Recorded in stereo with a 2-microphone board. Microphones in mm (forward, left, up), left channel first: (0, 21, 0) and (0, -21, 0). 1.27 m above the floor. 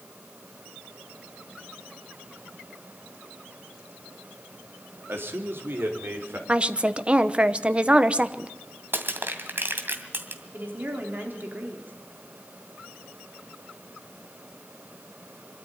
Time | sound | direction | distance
5.1 | a man speaking | 65° right (ahead or behind) | 3 m
6.5 | a woman speaking | 30° right (ahead or behind) | 1.0 m
8.9 | crushing | 60° right (ahead or behind) | 2 m
10.5 | a woman speaking | 55° right (ahead or behind) | 4 m